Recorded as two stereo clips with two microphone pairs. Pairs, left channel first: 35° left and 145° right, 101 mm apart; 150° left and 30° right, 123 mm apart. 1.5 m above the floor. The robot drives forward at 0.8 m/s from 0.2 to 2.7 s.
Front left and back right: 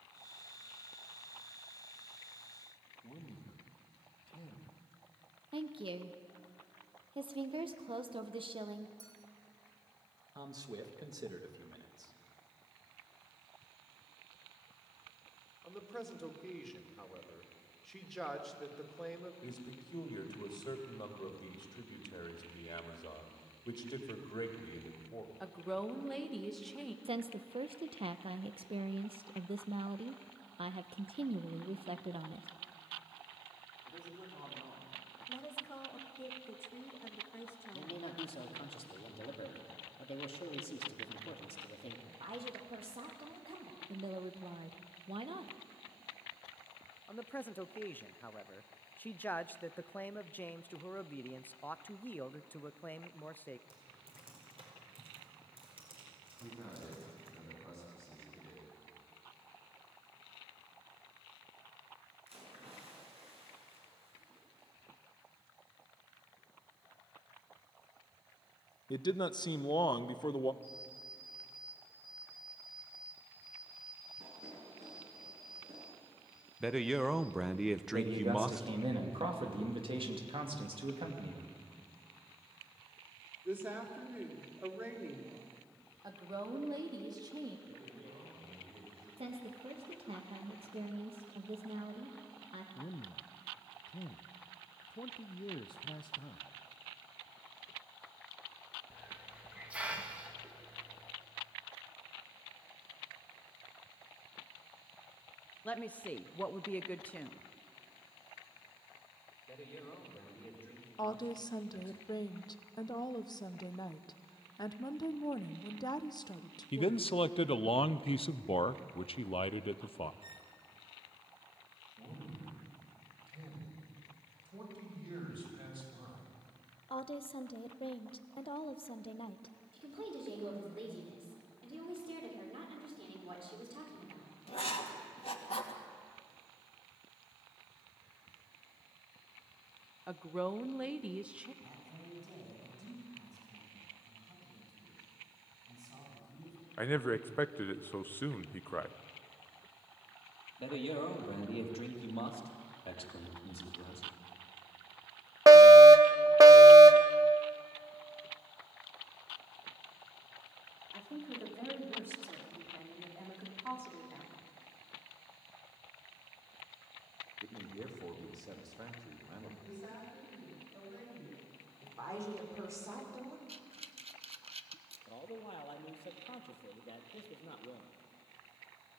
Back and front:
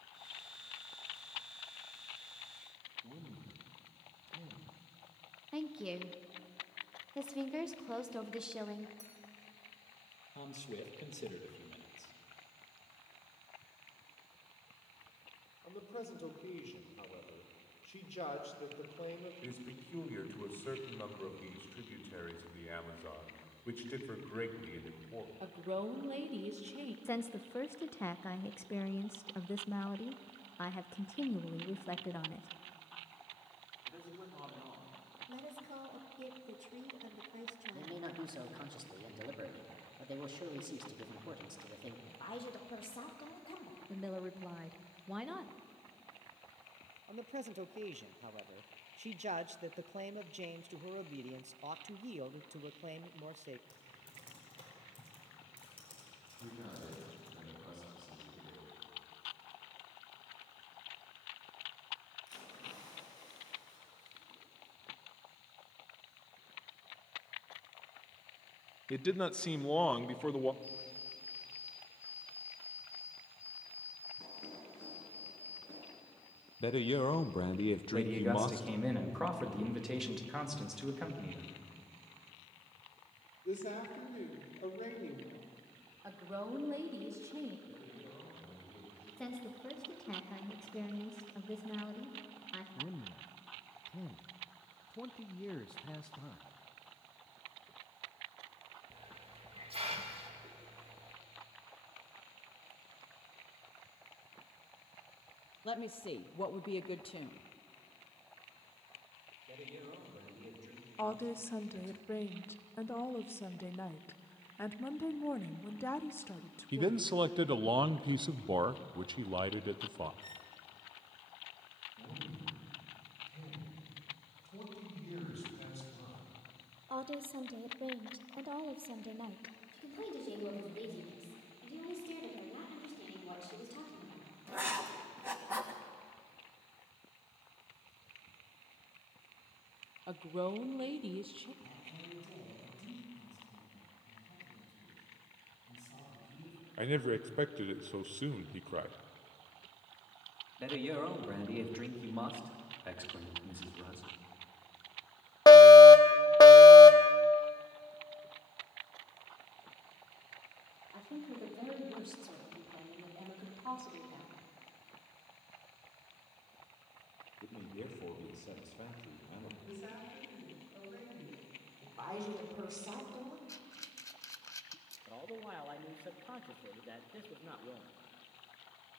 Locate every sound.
3.0 s a man speaking: 5° left, 2 m
5.5 s a woman speaking: 115° right, 1.2 m
9.0 s a clink: 165° left, 4.5 m
10.3 s a man speaking: 165° left, 1.7 m
15.6 s a man speaking: 120° left, 2.5 m
19.4 s a man speaking: 75° left, 2.5 m
25.4 s a woman speaking: 55° right, 1.8 m
27.1 s a woman speaking: 145° right, 0.8 m
33.9 s a man speaking: 105° right, 4.5 m
35.3 s a woman speaking: 35° right, 2 m
37.7 s a man speaking: 20° left, 2.5 m
42.1 s a woman speaking: 165° right, 3 m
43.9 s a woman speaking: 115° right, 1.3 m
47.1 s a man speaking: 35° right, 0.6 m
53.7 s typing on a keyboard: 165° right, 5 m
56.4 s a man speaking: 85° right, 9.5 m
62.3 s a splash: 155° right, 6.5 m
68.9 s a man speaking: 70° left, 0.8 m
70.6 s an alarm clock: 140° right, 8.5 m
76.6 s a man speaking: 130° left, 0.6 m
77.9 s a man speaking: 115° right, 2.5 m
83.5 s a woman speaking: 145° left, 3 m
86.0 s a woman speaking: 95° right, 2.5 m
87.7 s a man speaking: 140° right, 6 m
89.2 s a woman speaking: 125° right, 2.5 m
92.8 s a man speaking: 70° left, 0.6 m
98.9 s a hiss: 70° right, 2 m
105.7 s a woman speaking: 110° left, 0.7 m
109.5 s a man speaking: 35° right, 4.5 m
111.0 s a woman speaking: 80° left, 1.0 m
116.7 s a man speaking: 20° left, 0.7 m
120.2 s a squeak: 170° right, 2.5 m
122.0 s a man speaking: straight behind, 6.5 m
126.9 s a woman speaking: 15° left, 1.0 m
129.7 s a woman speaking: 175° right, 5 m
134.5 s writing: 45° left, 2.5 m
140.1 s a woman speaking: 70° right, 0.9 m
141.6 s a man speaking: 165° left, 7.5 m
146.8 s a man speaking: 35° right, 0.8 m
150.6 s a man speaking: 45° left, 2.5 m
155.5 s a fire alarm: 175° right, 1.2 m
160.9 s a woman speaking: 75° right, 3.5 m
167.4 s a man speaking: 165° left, 2.5 m
169.6 s a woman speaking: 100° right, 9 m
171.8 s a woman speaking: 85° right, 5 m
173.5 s breathing: 145° right, 0.9 m
175.1 s a man speaking: 50° left, 1.9 m